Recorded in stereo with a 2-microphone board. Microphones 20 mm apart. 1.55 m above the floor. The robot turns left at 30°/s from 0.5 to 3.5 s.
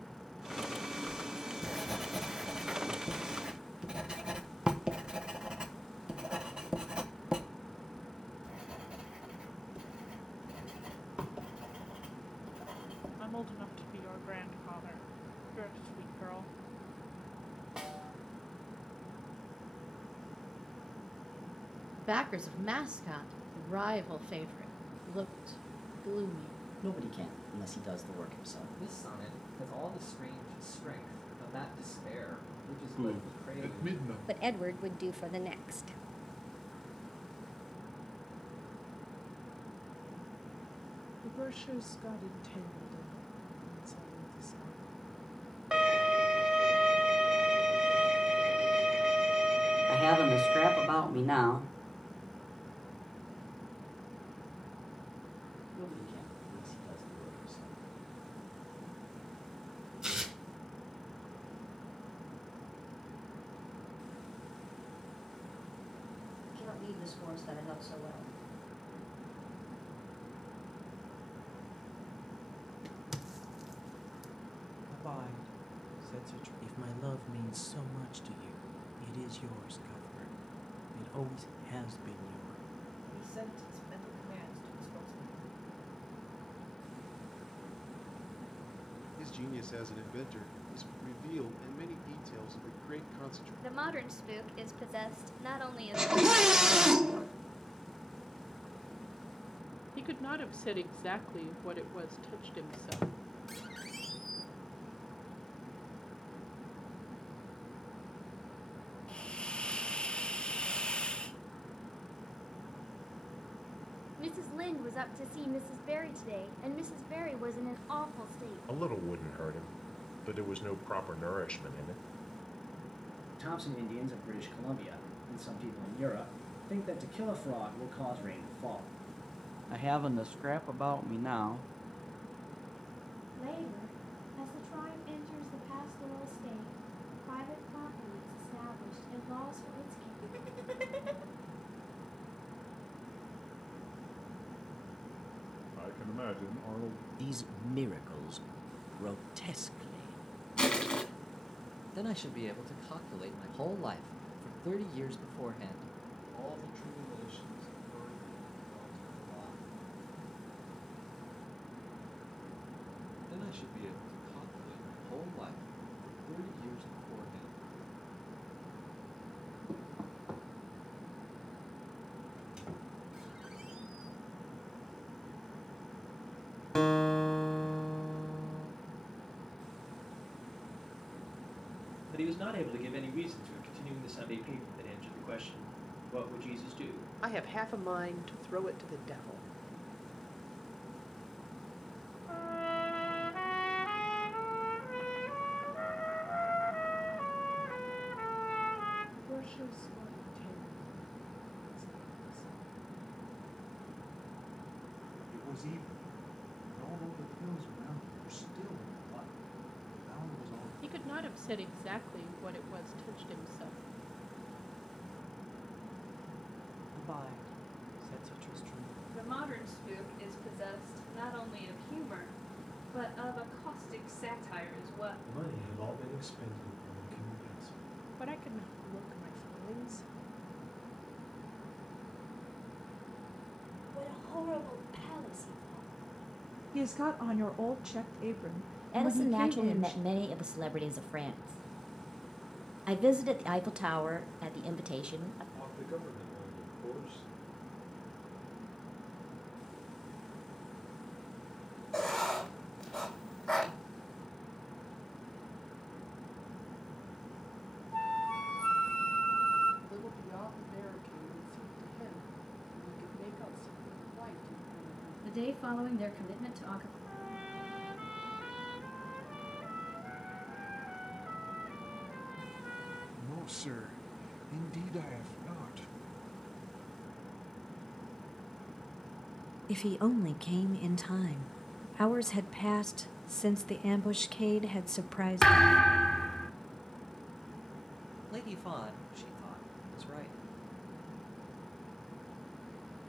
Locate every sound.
1.1 s writing: 20° left (ahead or behind), 1.3 m; by 7.4 s 55° right (ahead or behind), 1.3 m
8.0 s writing: 80° right, 3 m
13.2 s a woman speaking: 65° left (ahead or behind), 0.8 m
17.8 s a snare drum: 50° right (ahead or behind), 3 m
22.0 s a woman speaking: 70° right (ahead or behind), 1.1 m
26.8 s a man speaking: 10° left (ahead or behind), 1.9 m
28.8 s a man speaking: 20° left (ahead or behind), 1.6 m
33.0 s a man speaking: 50° right (ahead or behind), 1.3 m
34.3 s a woman speaking: 15° right (ahead or behind), 0.5 m
41.2 s a woman speaking: 20° left (ahead or behind), 1.1 m
45.7 s a violin: 45° right (ahead or behind), 1.7 m
49.9 s a man speaking: 30° right (ahead or behind), 2.5 m
55.8 s a man speaking: 25° left (ahead or behind), 3.5 m
60.0 s tearing paper: 35° right (ahead or behind), 3.5 m
66.5 s a woman speaking: 35° left (ahead or behind), 3.5 m
72.8 s a crack: 15° right (ahead or behind), 0.9 m
74.9 s a woman speaking: 30° right (ahead or behind), 1.7 m
76.6 s a man speaking: 5° left (ahead or behind), 0.9 m
83.0 s a man speaking: 90° right, 3.5 m
89.2 s a man speaking: 55° left (ahead or behind), 1.0 m
93.6 s a woman speaking: 40° right (ahead or behind), 0.9 m
95.9 s a scream: 40° right (ahead or behind), 1.6 m
100.0 s a woman speaking: 75° left (ahead or behind), 0.7 m
102.7 s a squeak: 5° left (ahead or behind), 0.5 m
109.1 s a hiss: 60° left (ahead or behind), 0.8 m
114.2 s a woman speaking: 60° right (ahead or behind), 0.9 m
118.7 s a man speaking: 65° left (ahead or behind), 1.2 m
123.4 s a man speaking: 20° right (ahead or behind), 2.5 m
129.7 s a man speaking: 65° right (ahead or behind), 0.6 m
133.4 s a woman speaking: 75° right (ahead or behind), 2.5 m
140.2 s laughter: 55° right (ahead or behind), 2 m
145.8 s a man speaking: 25° left (ahead or behind), 0.8 m
147.2 s a man speaking: 25° right (ahead or behind), 0.5 m
150.6 s crushing: 45° left (ahead or behind), 4 m
151.9 s a man speaking: 15° left (ahead or behind), 1.2 m
156.3 s a man speaking: 45° left (ahead or behind), 3 m
163.3 s a man speaking: 65° right (ahead or behind), 1.8 m
169.7 s knocking: 60° right (ahead or behind), 1.2 m
172.3 s a squeak: 60° right (ahead or behind), 3 m
176.8 s a guitar: 20° left (ahead or behind), 1.4 m
182.1 s a man speaking: 30° right (ahead or behind), 4 m
187.2 s a woman speaking: 5° left (ahead or behind), 0.8 m
192.3 s a trumpet: 45° left (ahead or behind), 1.4 m
199.2 s a woman speaking: 55° left (ahead or behind), 3.5 m
205.3 s a man speaking: 45° right (ahead or behind), 2 m
210.8 s a woman speaking: 55° right (ahead or behind), 0.9 m
216.9 s a woman speaking: 50° right (ahead or behind), 1.1 m
219.1 s a woman speaking: 10° left (ahead or behind), 3 m
225.2 s a man speaking: 15° left (ahead or behind), 4 m
228.2 s a woman speaking: 20° left (ahead or behind), 0.9 m
233.9 s a woman speaking: 20° left (ahead or behind), 5 m
236.7 s a woman speaking: 40° right (ahead or behind), 0.7 m
238.9 s a woman speaking: 60° right (ahead or behind), 1.1 m
245.5 s a man speaking: 30° left (ahead or behind), 3 m
251.9 s writing: 10° left (ahead or behind), 5.5 m
257.9 s a flute: 40° left (ahead or behind), 2 m
259.8 s a woman speaking: 30° left (ahead or behind), 2.5 m
265.2 s a woman speaking: 25° right (ahead or behind), 2.5 m
267.1 s a trumpet: 60° right (ahead or behind), 2.5 m
273.2 s a man speaking: 20° right (ahead or behind), 0.6 m
279.7 s a woman speaking: 25° left (ahead or behind), 0.8 m
285.4 s a thud: 20° left (ahead or behind), 1.1 m
288.3 s a man speaking: 5° right (ahead or behind), 1.4 m